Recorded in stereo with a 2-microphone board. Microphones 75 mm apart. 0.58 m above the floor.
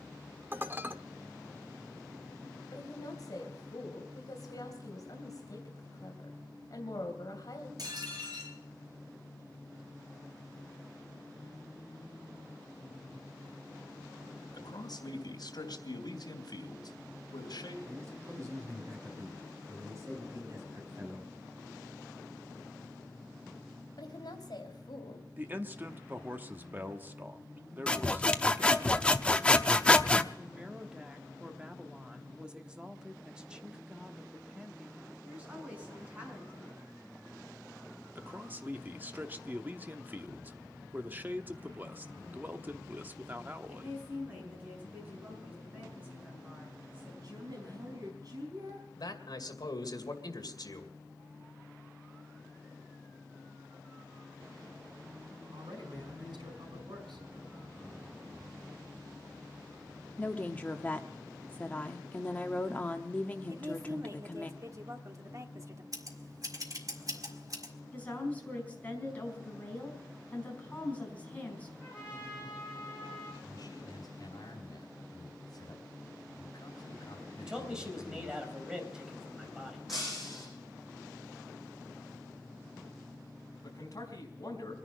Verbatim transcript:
But he not say a fool, because Sviazhsky was unmistakably clever, and moreover a Highlander. Across Levy stretched the Elysian fields, where the shade moved. What is usually back at me? I say the desperate fellow. But he could not say a fool. The instant the horse's bell stopped, there was Merodach, or Babylon, was exalted as chief god of the pantheon. There's always some talent. Across Lethe stretched the Elysian fields, where the shades of the blessed dwelt in bliss without alloy. That, I suppose, is what interests you. Already been the Minister of Public Works. No danger of that, said I, and then I rode on, leaving him to return to the command. Welcome to the bank, Mister His arms were extended over the rail, and the palms of his hands. You told me she was made out of a rib taken from my body. But Kentucky wonder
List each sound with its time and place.
0.5 s dishes clattering: 30° right (ahead or behind), 0.8 m
2.7 s a woman speaking: 55° left (ahead or behind), 3 m
7.8 s dishes clattering: 55° right (ahead or behind), 7 m
14.5 s a man speaking: 60° left (ahead or behind), 3 m
17.8 s a man speaking: 40° right (ahead or behind), 5 m
24.0 s a woman speaking: 65° left (ahead or behind), 3.5 m
25.4 s a man speaking: 25° right (ahead or behind), 1.1 m
27.9 s sawing: 15° left (ahead or behind), 0.7 m
30.4 s a woman speaking: 10° right (ahead or behind), 1.3 m
35.2 s a woman speaking: 20° right (ahead or behind), 6 m
38.1 s a man speaking: 25° right (ahead or behind), 0.9 m
43.7 s a woman speaking: 20° right (ahead or behind), 7.5 m
47.2 s a woman speaking: 60° right (ahead or behind), 5 m
49.0 s a man speaking: 60° left (ahead or behind), 2.5 m
55.5 s a man speaking: 80° right, 5 m
60.2 s a woman speaking: 20° left (ahead or behind), 0.8 m
63.5 s a woman speaking: 45° right (ahead or behind), 1.4 m
65.9 s scissors: 50° right (ahead or behind), 1.7 m
67.9 s a woman speaking: 20° left (ahead or behind), 4.5 m
71.8 s a trumpet: 15° right (ahead or behind), 9.5 m
73.4 s a man speaking: 60° left (ahead or behind), 4.5 m
77.4 s a man speaking: 10° right (ahead or behind), 4 m
79.9 s breaking glass: centre (ahead or behind), 8.5 m
83.6 s a man speaking: 50° left (ahead or behind), 5 m